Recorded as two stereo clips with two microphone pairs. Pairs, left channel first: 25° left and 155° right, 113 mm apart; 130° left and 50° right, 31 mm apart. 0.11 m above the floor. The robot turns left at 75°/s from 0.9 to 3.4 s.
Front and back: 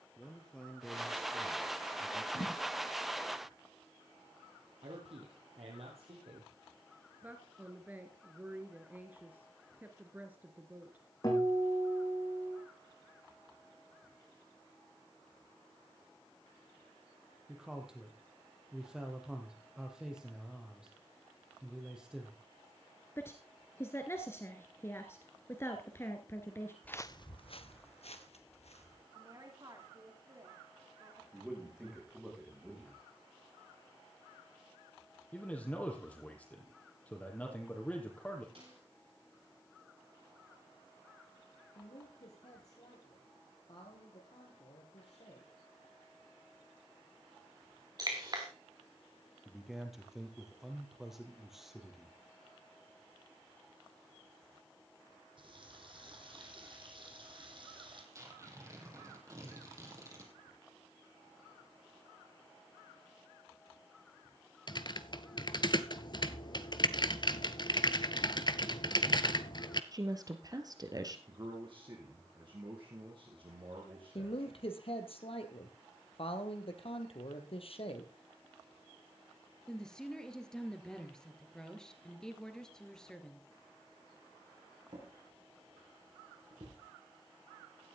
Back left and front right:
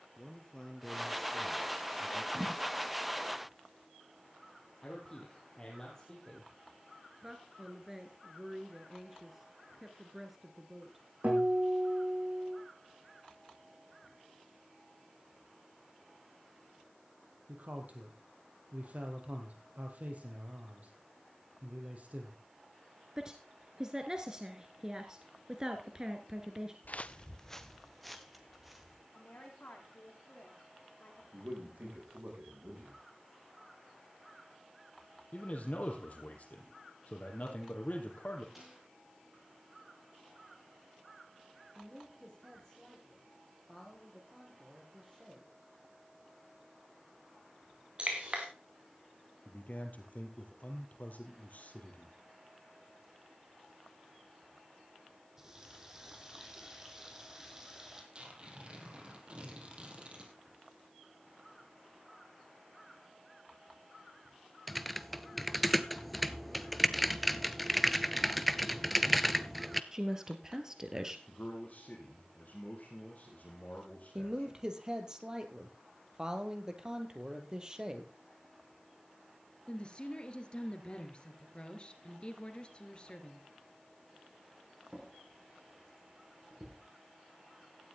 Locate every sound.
0.2 s a man speaking: 100° left, 1.8 m; by 2.2 s straight ahead, 1.8 m
2.3 s a thud: 5° left, 5 m; by 2.5 s 10° right, 5 m
4.8 s a man speaking: 160° right, 3 m
7.2 s a woman speaking: 110° right, 1.4 m
11.2 s a guitar: 25° right, 6.5 m
17.5 s a man speaking: 75° right, 3 m
23.2 s a woman speaking: 10° right, 1.4 m
26.8 s footsteps: 105° left, 0.5 m; by 29.0 s 35° left, 3 m
29.1 s a woman speaking: 155° left, 5 m
31.3 s a man speaking: 75° right, 8 m
35.3 s a man speaking: 100° left, 3 m
38.5 s a snare drum: 130° right, 9 m
41.8 s a woman speaking: 30° left, 3.5 m
48.0 s dripping: 105° right, 3 m
49.5 s a man speaking: 120° left, 2.5 m
55.4 s a running tap: 120° right, 2.5 m
58.1 s tearing paper: 95° right, 3.5 m
64.7 s typing on a keyboard: 45° left, 0.7 m
69.9 s a woman speaking: 115° right, 1.8 m
71.3 s a man speaking: 170° left, 4 m
74.2 s a woman speaking: 15° left, 2 m
79.7 s a woman speaking: 105° left, 2 m
84.9 s a drawer: 120° right, 6 m